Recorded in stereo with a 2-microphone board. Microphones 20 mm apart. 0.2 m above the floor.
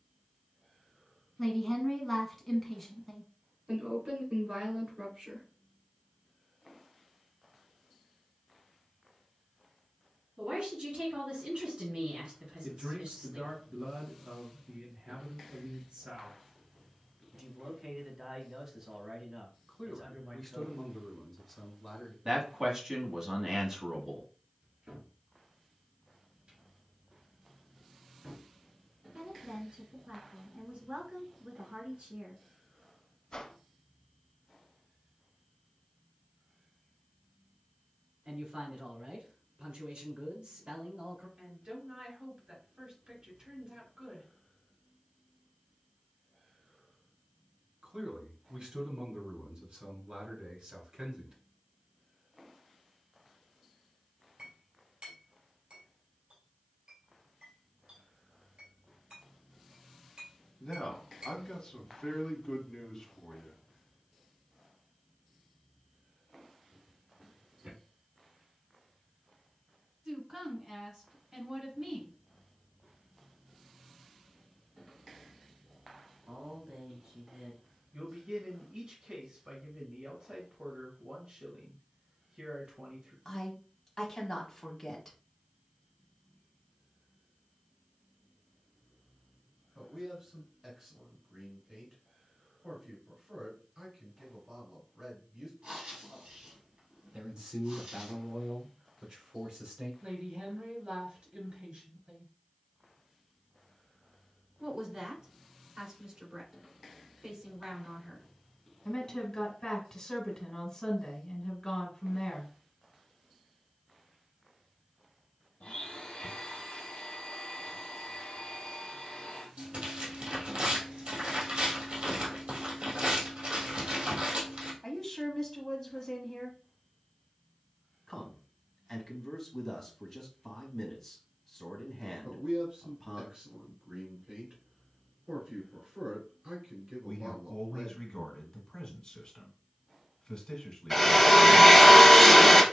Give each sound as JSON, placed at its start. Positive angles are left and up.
{"t": 1.4, "sound": "a woman speaking", "side_deg": 5, "distance_m": 1.3}
{"t": 3.7, "sound": "a woman speaking", "side_deg": -45, "distance_m": 2.5}
{"t": 10.4, "sound": "a woman speaking", "side_deg": -50, "distance_m": 2.5}
{"t": 12.6, "sound": "a man speaking", "side_deg": -55, "distance_m": 3.0}
{"t": 17.3, "sound": "a man speaking", "side_deg": -15, "distance_m": 1.0}
{"t": 19.7, "sound": "a man speaking", "side_deg": 10, "distance_m": 1.2}
{"t": 22.2, "sound": "a man speaking", "side_deg": -15, "distance_m": 1.2}
{"t": 24.6, "sound": "a cupboard door", "side_deg": -55, "distance_m": 2.5}
{"t": 29.1, "sound": "a woman speaking", "side_deg": -55, "distance_m": 1.9}
{"t": 33.3, "sound": "a whoosh", "side_deg": 45, "distance_m": 0.8}
{"t": 38.2, "sound": "a man speaking", "side_deg": -45, "distance_m": 2.0}
{"t": 41.4, "sound": "a woman speaking", "side_deg": -35, "distance_m": 3.0}
{"t": 47.8, "sound": "a man speaking", "side_deg": -45, "distance_m": 2.5}
{"t": 54.4, "sound": "a clink", "side_deg": -50, "distance_m": 3.0}
{"t": 60.6, "sound": "a man speaking", "side_deg": 30, "distance_m": 1.1}
{"t": 66.7, "sound": "a drawer", "side_deg": -50, "distance_m": 2.0}
{"t": 70.0, "sound": "a woman speaking", "side_deg": -25, "distance_m": 1.6}
{"t": 76.3, "sound": "a man speaking", "side_deg": -35, "distance_m": 3.5}
{"t": 77.9, "sound": "a man speaking", "side_deg": -45, "distance_m": 1.4}
{"t": 83.2, "sound": "a woman speaking", "side_deg": 20, "distance_m": 1.1}
{"t": 89.8, "sound": "a man speaking", "side_deg": -10, "distance_m": 1.9}
{"t": 95.6, "sound": "breathing", "side_deg": -60, "distance_m": 2.5}
{"t": 97.1, "sound": "a man speaking", "side_deg": -35, "distance_m": 2.5}
{"t": 100.0, "sound": "a woman speaking", "side_deg": -50, "distance_m": 2.5}
{"t": 104.6, "sound": "a woman speaking", "side_deg": -30, "distance_m": 2.0}
{"t": 108.8, "sound": "a woman speaking", "side_deg": 25, "distance_m": 1.7}
{"t": 115.6, "sound": "a blender", "side_deg": 70, "distance_m": 1.3}
{"t": 119.6, "sound": "tearing paper", "side_deg": -60, "distance_m": 1.9}
{"t": 124.8, "sound": "a woman speaking", "side_deg": 20, "distance_m": 1.4}
{"t": 128.1, "sound": "a man speaking", "side_deg": 10, "distance_m": 1.5}
{"t": 132.2, "sound": "a man speaking", "side_deg": -35, "distance_m": 2.5}
{"t": 137.0, "sound": "a man speaking", "side_deg": 35, "distance_m": 1.8}
{"t": 140.9, "sound": "a drill", "side_deg": 10, "distance_m": 1.0}